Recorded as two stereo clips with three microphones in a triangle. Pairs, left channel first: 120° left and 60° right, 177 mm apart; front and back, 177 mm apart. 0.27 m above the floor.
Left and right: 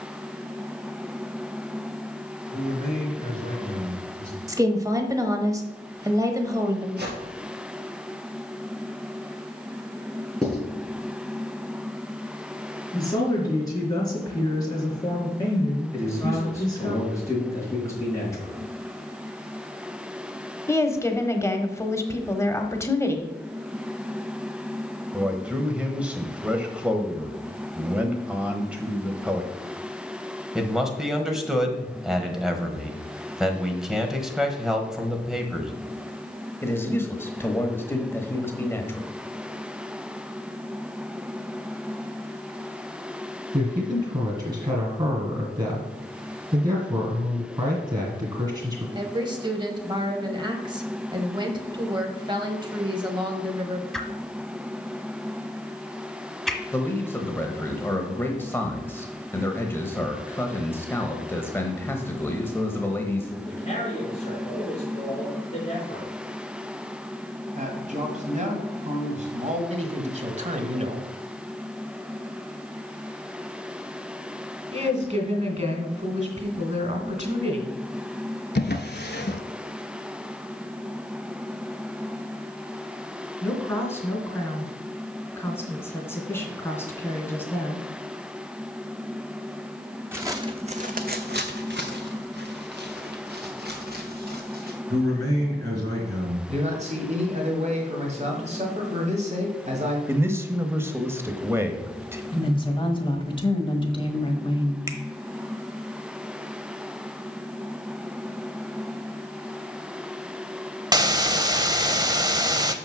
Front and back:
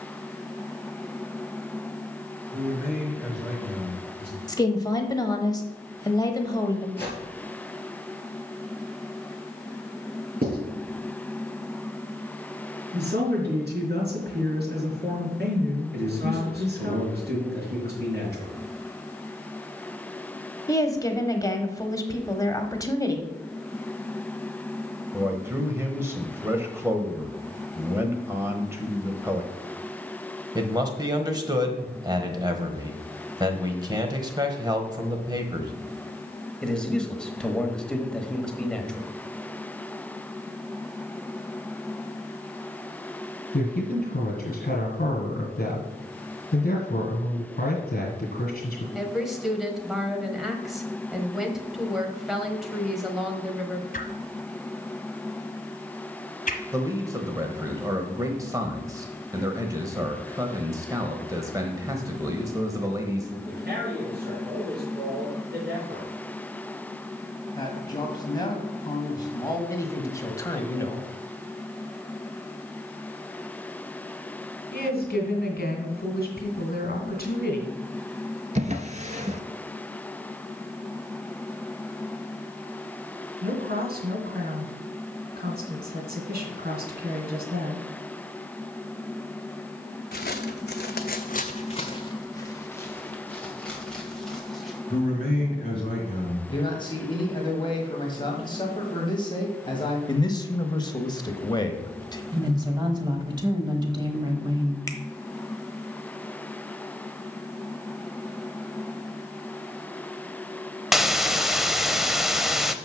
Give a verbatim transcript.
Skin fine bananas and lay them wholly. The solar deity thus appears as a form of Menu. It is useless to warn a student that he must be natural. He has given a gang of foolish people their opportunity. So I threw him some fresh clover and went on to the pelican. It must be understood, added Everly, that we can't expect help from the papers. It is useless to warn the student that he must be natural. The heathen tormentors had a horror of death, and therefore among the quiet death the Christians were. Every student borrowed an axe and went to work felling trees along the river. The leaves of the breadfruit are of great size, and their edges are cut and scalloped as fantastically as those of a lady's. The carrier circle is called the death row. At Jacques Nel hung small. Anything to kill time, you know. He has given a gang of foolish people their opportunity. No cross, no crown. Constance had sufficient cross to carry just now. To remain as I am. Do not see any other way for myself to suffer for his sake, as I. In this universalistic way. And then Sir Lancelot returned unto Dame Right Wing.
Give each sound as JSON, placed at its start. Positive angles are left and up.
{"t": 2.5, "sound": "a man speaking", "azimuth_deg": -100, "distance_m": 4.5}
{"t": 4.5, "sound": "a woman speaking", "azimuth_deg": -25, "distance_m": 1.1}
{"t": 7.0, "sound": "a whoosh", "azimuth_deg": -80, "distance_m": 2.5}
{"t": 10.4, "sound": "writing", "azimuth_deg": -155, "distance_m": 4.0}
{"t": 12.9, "sound": "a woman speaking", "azimuth_deg": -175, "distance_m": 4.0}
{"t": 15.9, "sound": "a man speaking", "azimuth_deg": -170, "distance_m": 4.0}
{"t": 20.7, "sound": "a woman speaking", "azimuth_deg": 55, "distance_m": 1.1}
{"t": 25.1, "sound": "a man speaking", "azimuth_deg": -130, "distance_m": 1.1}
{"t": 30.6, "sound": "a man speaking", "azimuth_deg": -145, "distance_m": 1.2}
{"t": 36.6, "sound": "a man speaking", "azimuth_deg": 75, "distance_m": 1.1}
{"t": 43.5, "sound": "a man speaking", "azimuth_deg": 0, "distance_m": 1.9}
{"t": 49.0, "sound": "a woman speaking", "azimuth_deg": -95, "distance_m": 1.3}
{"t": 53.9, "sound": "a whoosh", "azimuth_deg": 30, "distance_m": 1.2}
{"t": 56.7, "sound": "a man speaking", "azimuth_deg": 170, "distance_m": 1.0}
{"t": 63.5, "sound": "a man speaking", "azimuth_deg": 175, "distance_m": 3.5}
{"t": 67.5, "sound": "a man speaking", "azimuth_deg": -55, "distance_m": 2.0}
{"t": 69.7, "sound": "a man speaking", "azimuth_deg": -60, "distance_m": 1.3}
{"t": 74.7, "sound": "a woman speaking", "azimuth_deg": -15, "distance_m": 2.5}
{"t": 78.5, "sound": "a drawer", "azimuth_deg": 135, "distance_m": 0.9}
{"t": 83.4, "sound": "a woman speaking", "azimuth_deg": -165, "distance_m": 2.0}
{"t": 90.1, "sound": "footsteps", "azimuth_deg": 20, "distance_m": 0.9}
{"t": 94.9, "sound": "a man speaking", "azimuth_deg": -80, "distance_m": 2.5}
{"t": 96.5, "sound": "a man speaking", "azimuth_deg": -50, "distance_m": 2.0}
{"t": 100.1, "sound": "a man speaking", "azimuth_deg": -5, "distance_m": 0.9}
{"t": 102.3, "sound": "a woman speaking", "azimuth_deg": 145, "distance_m": 1.3}
{"t": 104.9, "sound": "a finger snap", "azimuth_deg": -30, "distance_m": 0.9}
{"t": 110.9, "sound": "a hiss", "azimuth_deg": -95, "distance_m": 0.6}